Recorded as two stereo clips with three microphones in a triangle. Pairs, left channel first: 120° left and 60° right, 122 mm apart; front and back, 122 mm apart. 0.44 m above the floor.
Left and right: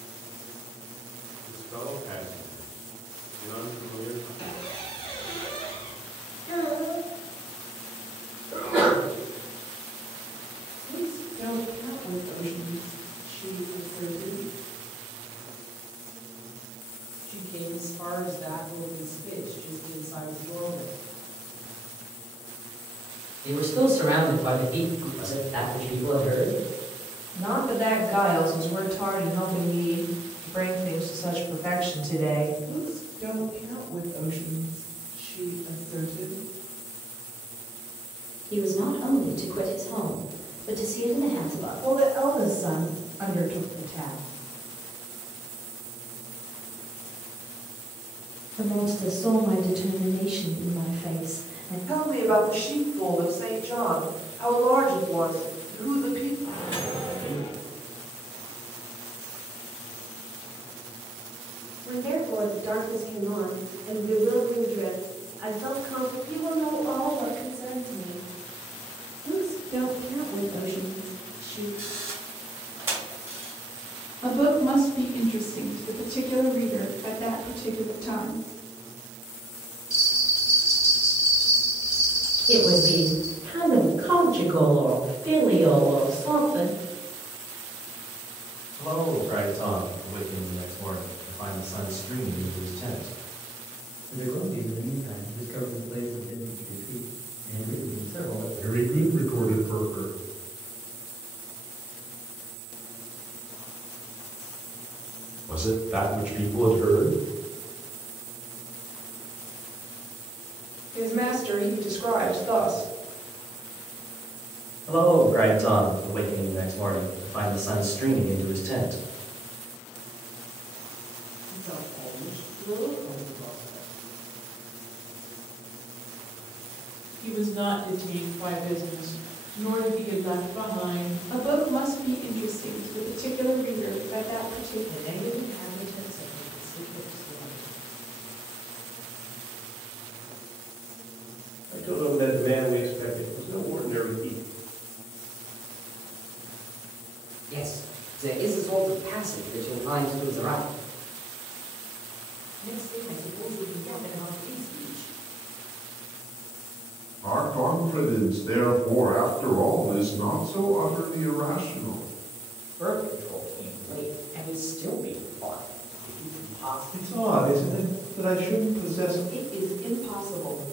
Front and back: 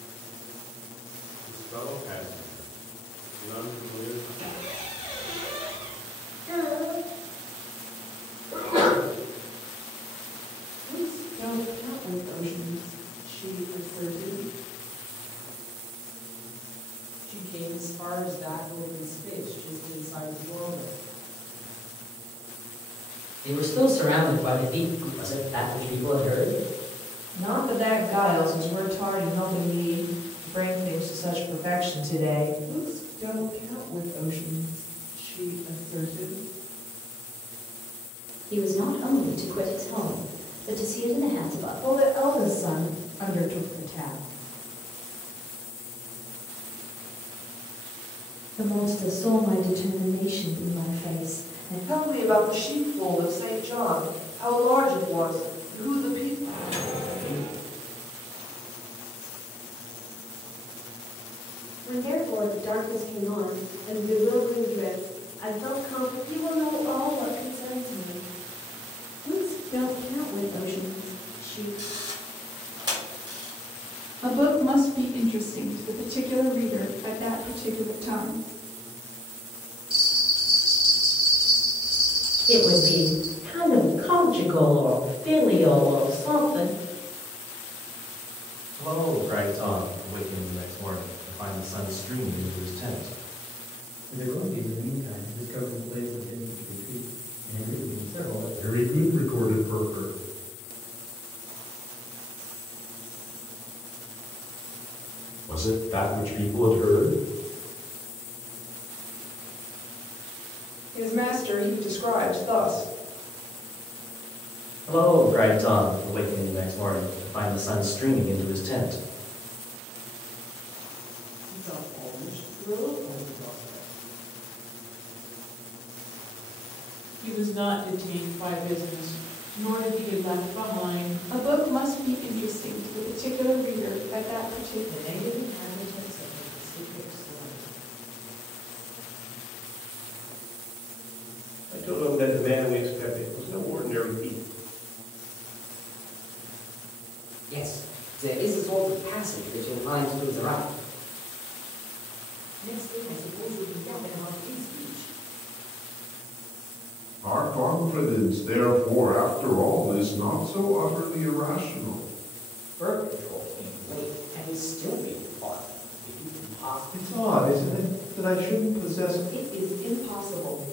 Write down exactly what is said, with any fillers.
his fellow passengers in unfamiliar countries. Please don't count those oceans, she asserted. She came as far as that open space just inside the doorway. They were still surrounded by the deep. Was it that which people had heard? Not that that Giles has worked hard in helping me bring things to such perfection today. Books don't count with oceans, she asserted. He was not only to quit his home, but to see it in the hands of others. Well, the eldest son undertook the task. The monster saw my determination in my face. And tell me about the sheepfold of Saint John, how large it was, and who the people... When therefore the darkness came on, and the bewildering dread, I felt confident he will know all what concerns me. Books don't count with oceans, sheep. A book must be interesting to the particular reader at that particular time. It would be kind of conjugal or filial or something. Hello, cried Tom, awakening the next morning to find the sun streaming into his tent. There will be, in the meantime, discovering the place of his retreat and reading several very good recorded for her. Was it that which people had heard? His master he describes thus. Hello, cried Tom, awakening the next morning to find the sun streaming into his tent. He was not detained by business, nor did he get left behind. A book must be interesting to the particular reader at that particular native inhabitants of the Pacific story. I told him that the man we expected was no ordinary thief. Yes, there is a sort of passage which you'll find to the right. Next thing, I suppose we can get them on his beach. Our confidence, therefore, after all, is not so utterly irrational. Perfect, fourteen. Wait, and it's still being fought. It is impossible. It's odd, isn't it, that I shouldn't possess... It is impossible.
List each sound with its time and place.
1.5 s a man speaking: 10° left, 0.7 m; by 4.3 s 170° left, 2.0 m
4.4 s a squeak: 160° left, 0.7 m
6.5 s a child speaking: 110° left, 0.7 m
8.5 s a sneeze: 140° right, 1.4 m
10.9 s a woman speaking: 135° right, 1.5 m
17.3 s a woman speaking: 90° left, 1.1 m
23.4 s a man speaking: 120° right, 1.2 m
25.2 s a man speaking: 145° right, 0.9 m
27.3 s a woman speaking: 160° right, 1.8 m
32.7 s a woman speaking: 140° right, 1.8 m
38.5 s a woman speaking: 170° left, 1.6 m
41.8 s a woman speaking: 10° left, 0.8 m
48.6 s a woman speaking: 20° left, 0.8 m
51.9 s a woman speaking: straight behind, 1.4 m
56.4 s a microwave: 170° right, 1.9 m
61.9 s a woman speaking: 10° right, 1.1 m
66.3 s a woman speaking: 175° right, 1.0 m
69.2 s a woman speaking: 30° right, 0.7 m
71.8 s a camera shutter: 130° right, 1.0 m
74.2 s a woman speaking: 160° left, 1.7 m
79.9 s a bell: 135° left, 0.8 m
82.5 s a woman speaking: 105° right, 1.0 m
88.8 s a man speaking: 155° left, 1.6 m
94.1 s a man speaking: 175° right, 1.2 m
98.5 s a man speaking: 175° right, 0.9 m
105.5 s a man speaking: 10° left, 0.8 m
110.9 s a woman speaking: 140° right, 1.7 m
114.9 s a man speaking: 70° left, 0.8 m
121.5 s a woman speaking: 15° right, 0.9 m
127.2 s a woman speaking: 150° right, 1.6 m
131.3 s a woman speaking: 175° left, 1.6 m
134.9 s a woman speaking: 80° left, 1.1 m
141.7 s a man speaking: 75° left, 1.4 m
147.5 s a man speaking: 40° right, 1.0 m
152.6 s a man speaking: 160° right, 1.4 m
157.2 s a man speaking: 170° left, 1.9 m
162.8 s a man speaking: straight ahead, 0.8 m
166.9 s a man speaking: 25° right, 0.9 m
169.3 s a woman speaking: 165° right, 1.1 m